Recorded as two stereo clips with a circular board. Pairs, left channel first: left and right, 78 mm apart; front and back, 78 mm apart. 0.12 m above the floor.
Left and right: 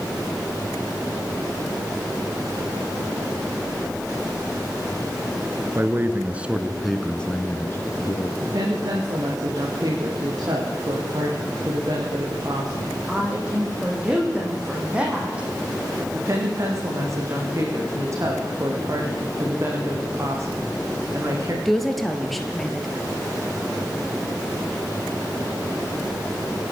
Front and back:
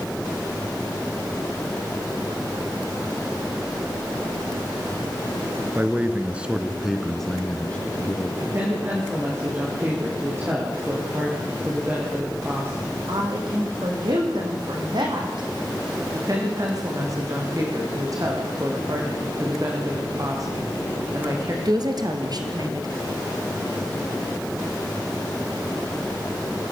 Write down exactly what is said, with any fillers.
By waving a sort of paper thing. Send a pencil message on paper to your touch for the part for the benefit of the possible. I can forgive them for that. Send a pencil message on paper to the touch for the part for the benefit of the possible. And my care. Do as I tell you, she commanded.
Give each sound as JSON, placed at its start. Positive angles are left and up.
{"t": 5.8, "sound": "a man speaking", "azimuth_deg": -125, "distance_m": 2.0}
{"t": 8.4, "sound": "a woman speaking", "azimuth_deg": -125, "distance_m": 6.0}
{"t": 13.1, "sound": "a woman speaking", "azimuth_deg": -165, "distance_m": 7.0}
{"t": 16.1, "sound": "a woman speaking", "azimuth_deg": -135, "distance_m": 6.5}
{"t": 21.6, "sound": "a woman speaking", "azimuth_deg": 180, "distance_m": 2.5}